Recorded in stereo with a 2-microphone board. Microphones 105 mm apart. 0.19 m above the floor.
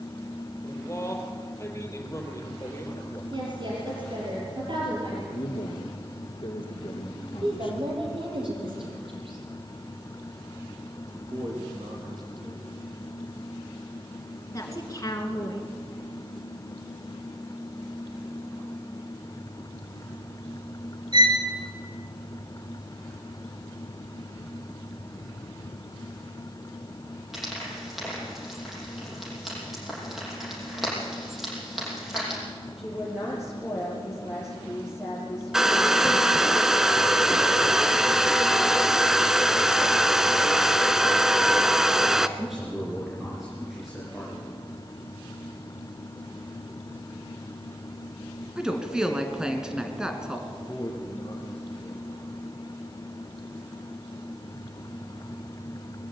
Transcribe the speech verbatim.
Yes, yes, that's better. A travel time. Please don't let me damage the structures. That was a cow movie. You would not spoil these last few sadly Which is a little more constant, she said heartily. I don't feel like playing tonight, that's all.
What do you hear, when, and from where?
0.6 s a man speaking: 30° left (ahead or behind), 3.5 m
3.3 s a woman speaking: 50° right (ahead or behind), 5.5 m
5.3 s a man speaking: 45° left (ahead or behind), 2.5 m
7.4 s a woman speaking: 60° right (ahead or behind), 7 m
11.1 s a man speaking: 45° right (ahead or behind), 6.5 m
14.5 s a woman speaking: 35° left (ahead or behind), 3 m
21.1 s a violin: 50° right (ahead or behind), 3 m
27.3 s frying: 5° right (ahead or behind), 7.5 m
32.8 s a woman speaking: 5° right (ahead or behind), 6.5 m
35.5 s a hair dryer: 5° right (ahead or behind), 0.7 m
42.4 s a man speaking: 5° right (ahead or behind), 3 m
48.6 s a woman speaking: 5° right (ahead or behind), 2.5 m
50.5 s a man speaking: 25° left (ahead or behind), 3.5 m